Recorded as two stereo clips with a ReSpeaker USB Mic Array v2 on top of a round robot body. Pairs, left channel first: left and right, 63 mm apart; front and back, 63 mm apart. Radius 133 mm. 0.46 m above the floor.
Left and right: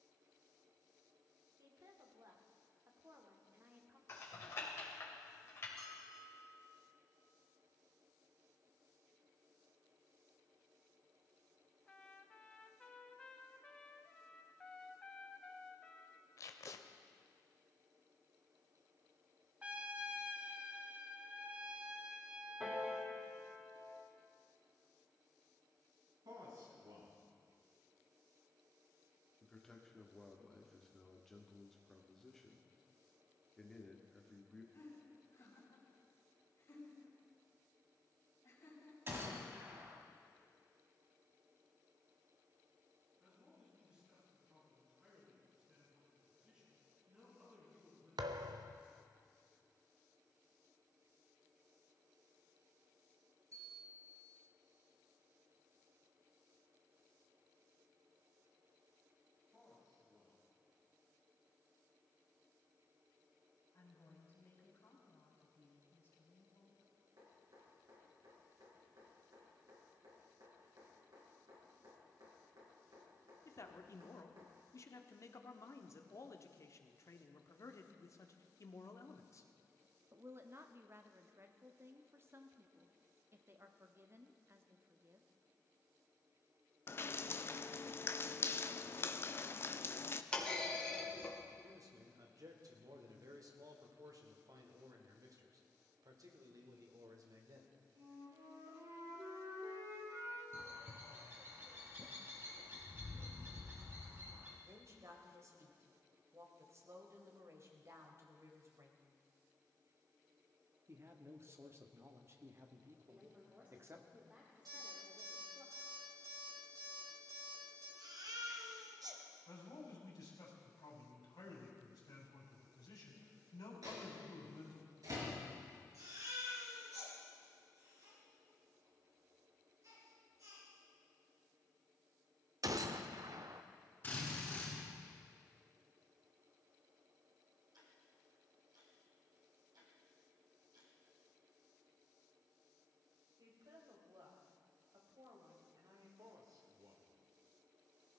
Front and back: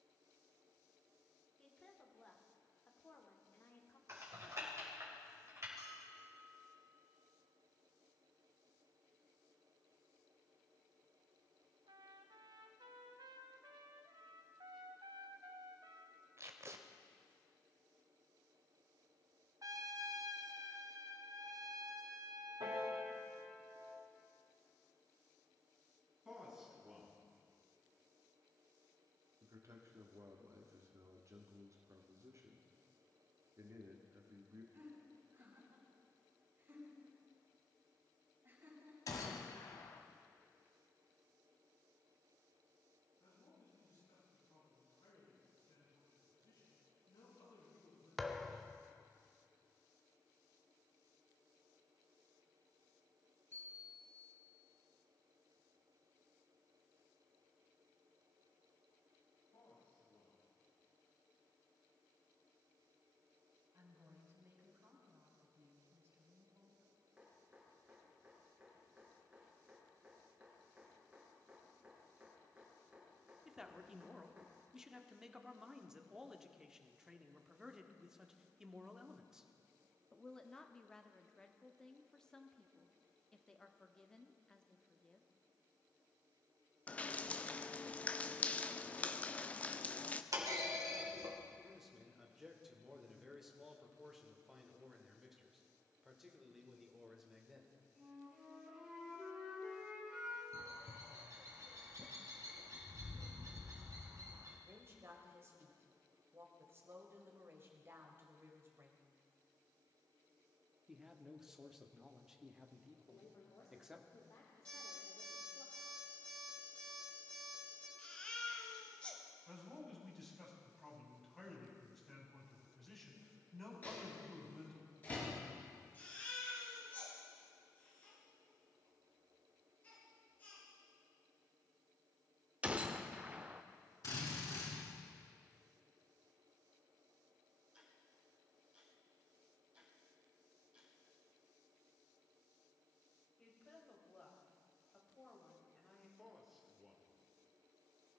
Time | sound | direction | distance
1.6 | a woman speaking | 80° right | 2.5 m
4.1 | typing on a keyboard | 135° left | 3 m
5.8 | a bell | 170° left | 4 m
11.9 | a trumpet | 165° left | 0.7 m
16.4 | tape being pulled | 130° left | 0.8 m
19.6 | a trumpet | 160° right | 1.2 m
22.6 | a piano | 175° right | 4 m
26.2 | a man speaking | 100° right | 5.5 m
29.4 | a man speaking | 170° left | 1.7 m
34.7 | laughter | 135° left | 5 m
39.1 | a gunshot | 35° right | 1.7 m
43.2 | a man speaking | 15° right | 7.5 m
48.2 | a thud | 90° right | 0.8 m
53.5 | a bicycle bell | 55° right | 6.5 m
59.5 | a man speaking | 15° right | 4 m
63.7 | a woman speaking | 125° left | 4.5 m
67.2 | dripping | 110° right | 6 m
73.5 | a man speaking | 100° left | 1.4 m
80.1 | a woman speaking | 75° right | 1.1 m
86.9 | dripping | 60° left | 0.8 m
90.3 | a clunk | 160° left | 2.5 m
91.6 | a man speaking | 95° right | 2.5 m
98.0 | a flute | 100° right | 8 m
100.5 | a bird | 140° right | 3 m
104.7 | a woman speaking | 130° right | 2.5 m
110.9 | a man speaking | 100° right | 1.6 m
113.1 | a woman speaking | 25° right | 2 m
114.7 | an alarm clock | 80° right | 7.5 m
118.0 | a baby crying | 75° right | 2 m
119.5 | a man speaking | 85° left | 3.5 m
123.8 | a microwave | 65° right | 7.5 m
125.9 | a baby crying | 65° right | 7 m
132.6 | a gunshot | 110° right | 1.0 m
134.0 | a drill | 30° left | 6 m
137.7 | ticking | 110° right | 4.5 m
143.4 | a woman speaking | 80° right | 3.5 m
146.2 | a man speaking | 95° right | 2.5 m